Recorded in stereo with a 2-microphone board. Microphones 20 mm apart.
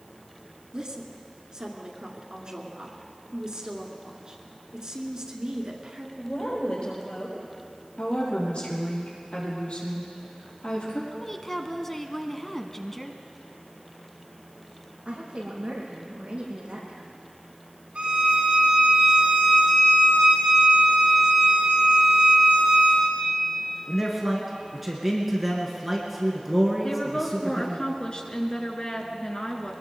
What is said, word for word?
Listen, suddenly cried Enjolras, who was still on the watch. It seems to me that well, little Claude. However, Mister Link, added Lucian, I have come. How many tableaux are you going to have, Ginger? I hope they won't murder him or anything of that kind. In their flight, which had been to them a flight through the glories of the They were both more accomplished and better read than I was.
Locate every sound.
0.7 s a woman speaking: 35° right (ahead or behind), 2 m
6.2 s a woman speaking: 45° left (ahead or behind), 5 m
8.0 s a woman speaking: 60° left (ahead or behind), 5.5 m
11.1 s a woman speaking: 15° left (ahead or behind), 1.1 m
15.1 s a woman speaking: 55° right (ahead or behind), 6 m
17.9 s a violin: 90° right, 4 m
23.9 s a man speaking: 5° right (ahead or behind), 2.5 m
26.8 s a woman speaking: 40° left (ahead or behind), 1.7 m